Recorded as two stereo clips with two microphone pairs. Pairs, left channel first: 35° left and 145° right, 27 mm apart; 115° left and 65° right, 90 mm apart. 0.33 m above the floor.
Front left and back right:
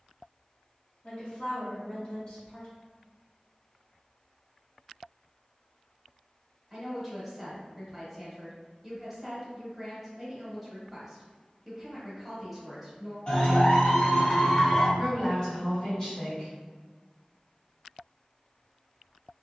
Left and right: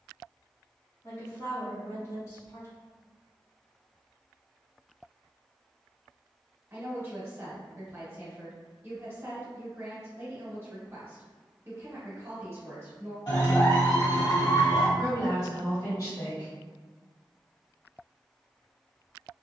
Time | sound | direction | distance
1.0 | a woman speaking | 80° left | 1.7 m
6.7 | a woman speaking | 70° right | 1.0 m
13.3 | a clap | 90° left | 1.7 m
15.0 | a woman speaking | 95° left | 2.0 m